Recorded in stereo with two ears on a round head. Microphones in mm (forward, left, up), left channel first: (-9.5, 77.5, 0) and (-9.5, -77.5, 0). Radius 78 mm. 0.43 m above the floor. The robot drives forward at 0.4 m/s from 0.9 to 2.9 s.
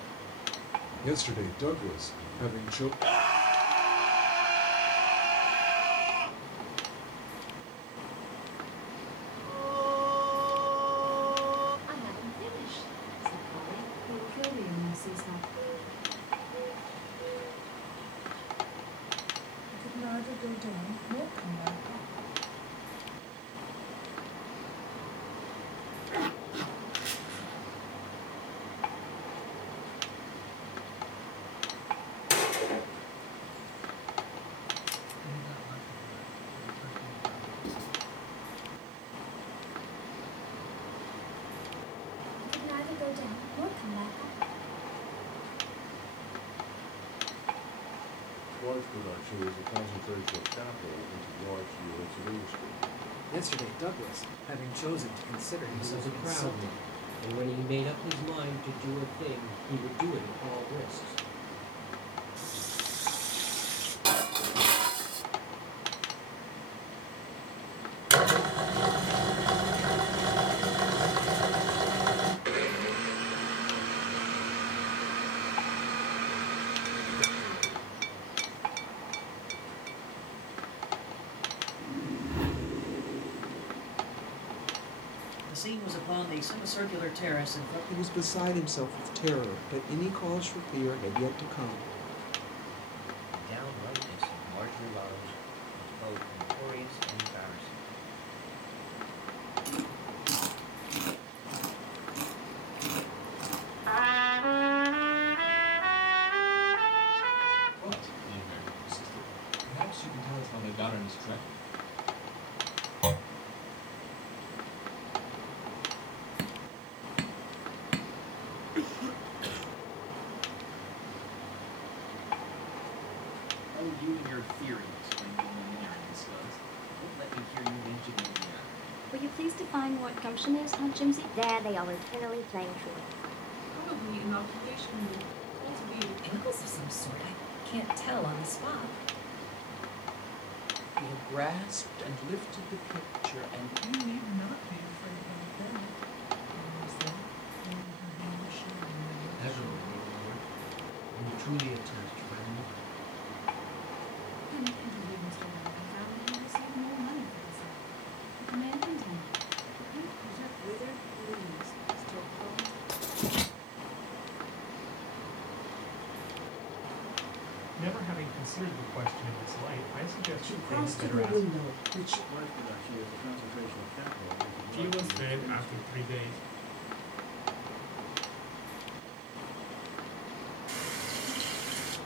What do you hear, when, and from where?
1.0 s a man speaking: 20° left (ahead or behind), 1.4 m; by 2.9 s 25° left (ahead or behind), 1.3 m
3.0 s a scream: 65° right (ahead or behind), 3 m
9.4 s singing: 25° right (ahead or behind), 0.5 m
11.9 s a woman speaking: 35° right (ahead or behind), 2 m
14.1 s a woman speaking: 65° right (ahead or behind), 4 m
15.6 s a bird: 75° right (ahead or behind), 0.9 m
19.7 s a woman speaking: 35° right (ahead or behind), 3 m
26.1 s a zipper: 60° right (ahead or behind), 4 m
32.3 s a gunshot: 45° left (ahead or behind), 1.7 m
35.2 s a man speaking: 65° right (ahead or behind), 4.5 m
37.6 s writing: 65° left (ahead or behind), 2.5 m
42.4 s a woman speaking: 30° right (ahead or behind), 2.5 m
48.6 s a man speaking: 25° left (ahead or behind), 1.8 m
53.3 s a man speaking: 15° left (ahead or behind), 1.3 m
55.7 s a man speaking: 35° right (ahead or behind), 1.4 m
62.4 s a running tap: 65° right (ahead or behind), 3 m
64.0 s dishes clattering: 30° right (ahead or behind), 0.5 m
68.1 s a drill: 25° right (ahead or behind), 1.8 m
72.5 s a blender: 60° right (ahead or behind), 1.0 m
76.8 s a clink: 55° right (ahead or behind), 0.6 m
81.8 s a whoosh: 20° right (ahead or behind), 1.6 m
85.5 s a man speaking: 50° left (ahead or behind), 2 m
87.9 s a woman speaking: 30° left (ahead or behind), 1.1 m
93.3 s a man speaking: 40° right (ahead or behind), 3 m
99.7 s chewing: 85° right, 1.6 m
103.9 s a trumpet: 75° right (ahead or behind), 1.6 m
107.8 s a man speaking: 40° left (ahead or behind), 3.5 m
113.0 s a clunk: 5° right (ahead or behind), 2 m
116.4 s hammering: 65° right (ahead or behind), 0.8 m
118.8 s a cough: 50° right (ahead or behind), 2.5 m
123.7 s a man speaking: 65° right (ahead or behind), 3.5 m
129.1 s a woman speaking: 5° right (ahead or behind), 1.1 m
131.3 s a woman speaking: 5° right (ahead or behind), 0.9 m
133.7 s a woman speaking: 65° right (ahead or behind), 4.5 m
136.2 s a woman speaking: 35° left (ahead or behind), 2 m
141.0 s a woman speaking: 5° right (ahead or behind), 1.6 m
143.8 s a woman speaking: 60° left (ahead or behind), 1.9 m
149.4 s a man speaking: 65° right (ahead or behind), 4.5 m
154.5 s a woman speaking: 65° right (ahead or behind), 4 m
160.6 s a woman speaking: 20° right (ahead or behind), 1.8 m
162.9 s writing: 35° left (ahead or behind), 2.5 m
167.8 s a man speaking: 10° right (ahead or behind), 2.5 m
170.4 s a woman speaking: 65° right (ahead or behind), 2 m
172.3 s a man speaking: 55° right (ahead or behind), 4 m
174.7 s a woman speaking: 65° right (ahead or behind), 4 m
180.7 s a running tap: 70° right (ahead or behind), 2 m